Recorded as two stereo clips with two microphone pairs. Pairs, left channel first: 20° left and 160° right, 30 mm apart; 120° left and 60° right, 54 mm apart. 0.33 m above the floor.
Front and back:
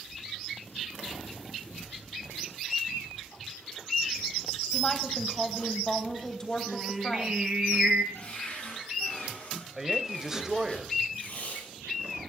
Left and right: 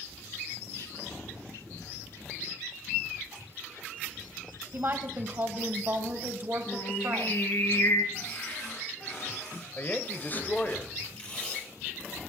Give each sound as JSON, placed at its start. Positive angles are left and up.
{"t": 4.7, "sound": "a woman speaking", "azimuth_deg": -40, "distance_m": 2.0}
{"t": 6.7, "sound": "singing", "azimuth_deg": 150, "distance_m": 2.0}
{"t": 8.1, "sound": "a cupboard door", "azimuth_deg": 70, "distance_m": 9.5}
{"t": 9.8, "sound": "a woman speaking", "azimuth_deg": 140, "distance_m": 1.3}
{"t": 11.2, "sound": "tape being pulled", "azimuth_deg": 60, "distance_m": 8.0}